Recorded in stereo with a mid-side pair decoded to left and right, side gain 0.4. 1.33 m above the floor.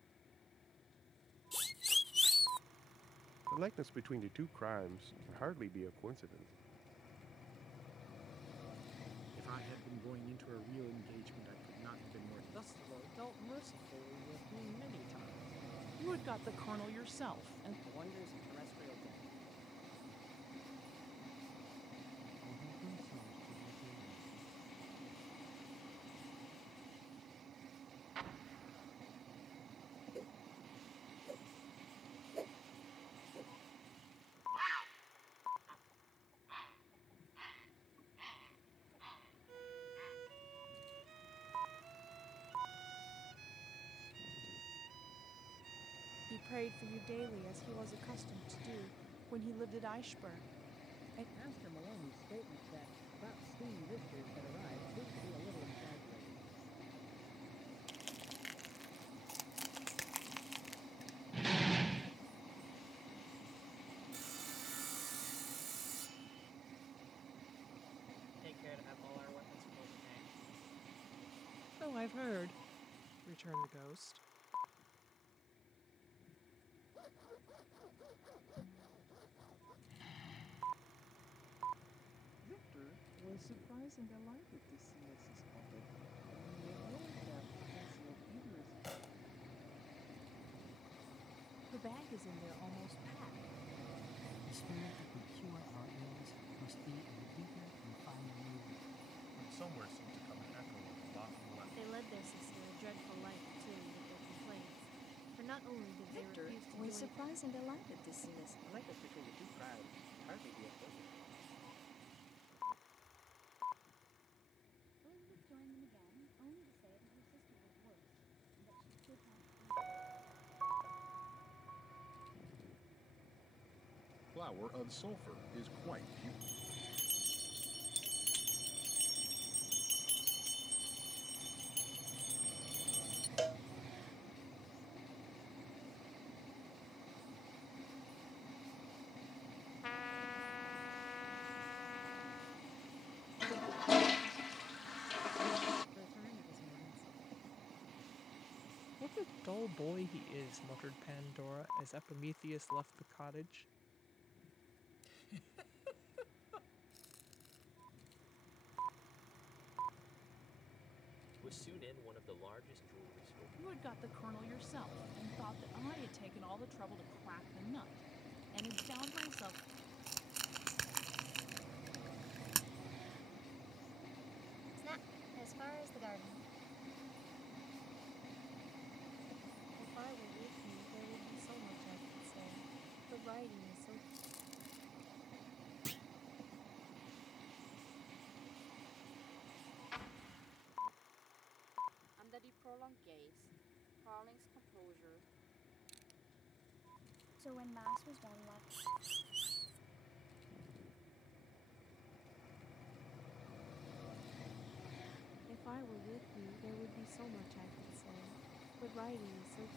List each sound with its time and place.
1.5 s a siren: 25° left; by 2.6 s 30° left
3.5 s a man speaking: 50° right
9.4 s a man speaking: 65° right
12.5 s a man speaking: 25° left
16.0 s a woman speaking: 30° right
17.9 s a man speaking: 50° left
22.4 s a man speaking: 45° right
28.1 s an explosion: 55° right
30.1 s a whoosh: 30° right
34.5 s a bird: 10° right
39.5 s a violin: 60° right
46.3 s a woman speaking: 45° right
51.4 s a man speaking: 15° left
57.9 s crushing: 5° left
61.3 s a door slam: 15° right
64.1 s sawing: 60° right
68.4 s a man speaking: 65° right
71.8 s a woman speaking: 5° left
77.0 s scissors: 55° left
79.9 s a door slam: 55° left
82.4 s a woman speaking: 30° left
88.8 s a thud: 30° left
91.7 s a woman speaking: 25° left
94.5 s a man speaking: 50° left
99.4 s a man speaking: 25° right
101.8 s a woman speaking: 60° right
106.1 s a woman speaking: 65° left
108.7 s a man speaking: 60° right
112.9 s footsteps: 15° right
115.0 s a woman speaking: 45° right
119.8 s a piano: 25° right
124.3 s a man speaking: 5° left
126.4 s a bell: 5° left
133.4 s a cowbell: 15° right
139.8 s a trumpet: 55° left
143.4 s a toilet flushing: 50° left
145.9 s a woman speaking: 35° left
149.0 s a woman speaking: 25° left
155.0 s a giggle: 55° left
156.9 s a crack: 30° left
161.4 s a man speaking: 40° left
163.6 s a woman speaking: 25° left
168.6 s crushing: 40° right
174.8 s a woman speaking: 15° right
179.8 s a woman speaking: 70° right
184.1 s a crack: 50° left
185.8 s a clunk: 25° right
189.9 s an explosion: 35° left
192.2 s a woman speaking: 65° right
195.9 s crushing: 70° right
197.4 s a woman speaking: 5° left
198.7 s a siren: 35° right
205.5 s a woman speaking: 50° left